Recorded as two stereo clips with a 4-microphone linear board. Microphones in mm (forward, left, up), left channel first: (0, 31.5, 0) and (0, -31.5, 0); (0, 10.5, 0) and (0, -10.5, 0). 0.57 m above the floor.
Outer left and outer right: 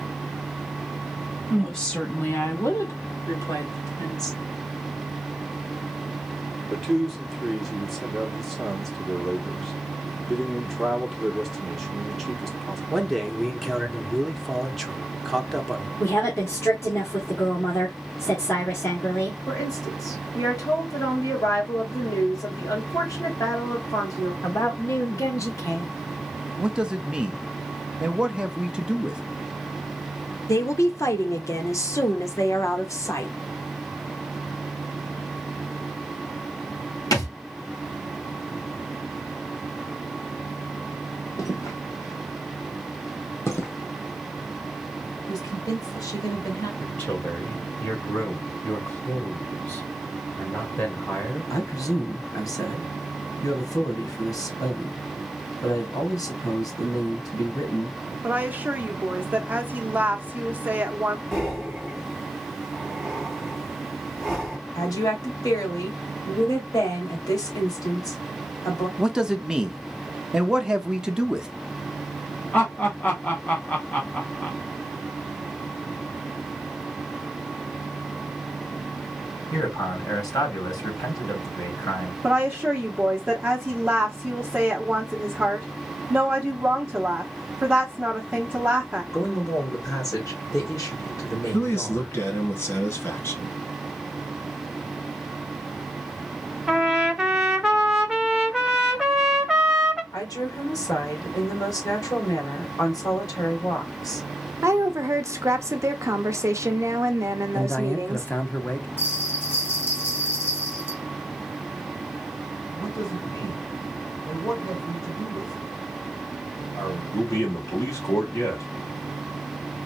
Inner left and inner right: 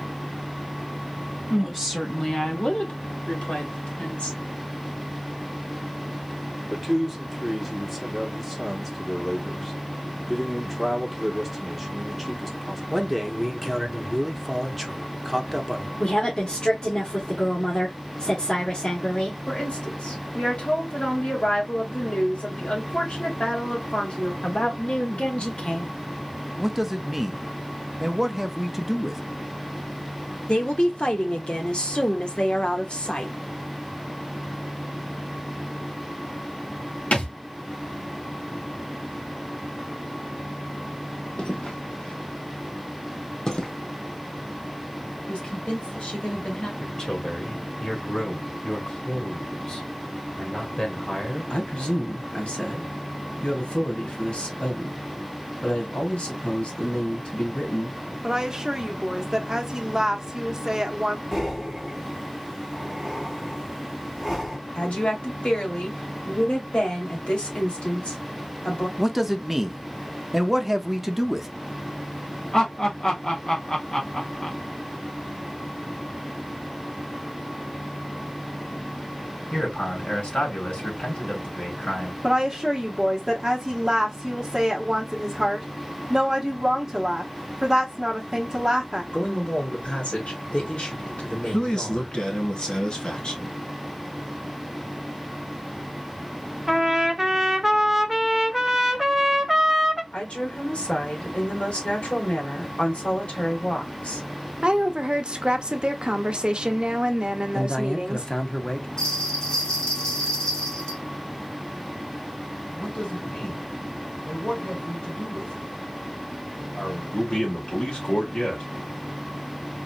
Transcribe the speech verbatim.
Most certainly I would, replied the prince. The twos and threes he would send out his sons to their labors, bidding them travel to their destination in the cheapest possible. One day we encountered a newly fallen child, cocked up on. We haven't been strict enough with the girl, Mother, said Cyrus angrily. For instance, we are told that on the arrival of the news of the unfortunate Battle of Pontiac, about noon Genji came. What does it mean? And what have we to do with it? They will be fighting again as soon as they are out of sight. He was convinced that she couldn't have been happy. Tilbury, your groom, your clothes are not then hired? I presume, I said, you have authority for this spelling, but I have always supposed the name to be written. But I assure you, boys, that as he laughs, he will say at one point, had you acted fairly, you would have been, at this instant, a book. What does it mean? And what have we to do with it? Hereupon, Aristobulus repented of the great crime. But I assure you, boys, that as he laughs, he will say at once in his heart, no, I do wrong to laugh, for that's not a thing to laugh at. Going along the passage, they issued to the main Julius hall. Looked at him with satisfaction. I drew him aside in the most natural manner on solitary walks. I overheard scraps of their conversation now and then in those and meetings. Diane could have found her way. What does it mean? And what have we to do with it? Uh, we'll be in the police court, yes.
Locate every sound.
1.5 s a woman speaking: 10° right (ahead or behind), 1.0 m; by 4.4 s 75° left (ahead or behind), 2.5 m
6.7 s a man speaking: centre (ahead or behind), 1.4 m
12.9 s a man speaking: 5° left (ahead or behind), 0.9 m
16.0 s a woman speaking: 45° left (ahead or behind), 1.5 m
19.5 s a woman speaking: 65° left (ahead or behind), 2.5 m
24.4 s a woman speaking: 55° left (ahead or behind), 1.4 m
26.6 s a man speaking: 10° right (ahead or behind), 0.6 m
30.5 s a woman speaking: 55° left (ahead or behind), 1.0 m
37.1 s a thud: 80° left, 1.5 m
41.4 s footsteps: 65° left (ahead or behind), 1.5 m; by 43.7 s 40° left (ahead or behind), 1.4 m
45.3 s a woman speaking: 75° left (ahead or behind), 2.5 m
46.8 s a man speaking: 45° left (ahead or behind), 1.8 m
51.5 s a man speaking: 70° left (ahead or behind), 2.5 m
58.2 s a woman speaking: 25° right (ahead or behind), 0.9 m
61.3 s breathing: centre (ahead or behind), 1.7 m
64.8 s a woman speaking: 70° left (ahead or behind), 2.5 m
69.0 s a man speaking: 10° right (ahead or behind), 0.7 m
72.5 s laughter: 30° left (ahead or behind), 1.2 m
79.5 s a man speaking: 70° left (ahead or behind), 3 m
82.2 s a woman speaking: 20° right (ahead or behind), 0.8 m
89.1 s a man speaking: 65° left (ahead or behind), 3 m
91.5 s a man speaking: 45° left (ahead or behind), 2 m
96.7 s a trumpet: 5° right (ahead or behind), 1.2 m
100.1 s a woman speaking: 70° left (ahead or behind), 2 m
104.6 s a woman speaking: 50° right (ahead or behind), 0.9 m
107.5 s a man speaking: 35° left (ahead or behind), 0.9 m
109.0 s a bell: 40° left (ahead or behind), 1.5 m
112.8 s a man speaking: 70° left (ahead or behind), 2.5 m
117.1 s a man speaking: 60° left (ahead or behind), 2 m